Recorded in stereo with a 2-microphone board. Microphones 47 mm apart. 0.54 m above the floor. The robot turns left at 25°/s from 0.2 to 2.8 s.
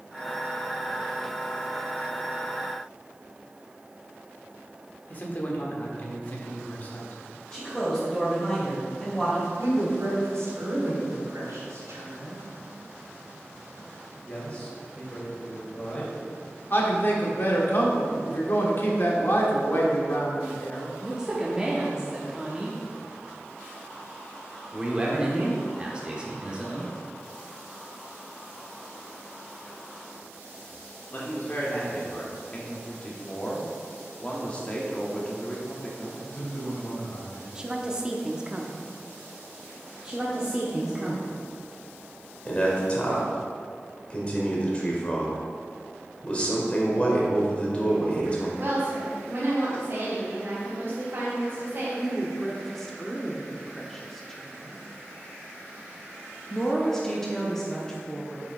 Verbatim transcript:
They simply went on acting and thinking of herself. She closed the door behind her and walked. We were friends earlier, precious child. Yes, he gratefully replied. I can think of better company if you're going to keep that rifle waving around in the air. Looks like a man, said Connie. Were you ever in here? Asked Daisy innocently. But he was very angry for it. nineteen fifty-four, one was staked over to the Republican. She liked to see things coming. She liked to see things coming. And at the top, continued the tree frog, was something white over the doorway. Well, sir, when I want to say anything, I can mostly find words to say. You were breakfast early, precious child. Nor was detailed as much forward.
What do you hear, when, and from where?
5.1 s a man speaking: 35° left (ahead or behind), 1.2 m
7.5 s a man speaking: 20° left (ahead or behind), 1.8 m
9.6 s a woman speaking: 70° right (ahead or behind), 2.5 m
14.2 s a man speaking: 25° left (ahead or behind), 2 m
16.7 s a man speaking: 50° left (ahead or behind), 1.2 m
21.0 s a woman speaking: 15° right (ahead or behind), 0.9 m
24.7 s a man speaking: 20° right (ahead or behind), 1.4 m
31.1 s a man speaking: 40° left (ahead or behind), 1.5 m
32.5 s a man speaking: 25° left (ahead or behind), 1.0 m
36.2 s a man speaking: 60° left (ahead or behind), 2.5 m
37.5 s a woman speaking: 15° right (ahead or behind), 0.7 m
40.0 s a woman speaking: 20° right (ahead or behind), 0.9 m
42.5 s a man speaking: 25° left (ahead or behind), 1.5 m
48.6 s a woman speaking: 45° right (ahead or behind), 2.5 m
52.0 s a woman speaking: 5° left (ahead or behind), 1.1 m
56.5 s a woman speaking: 10° left (ahead or behind), 0.8 m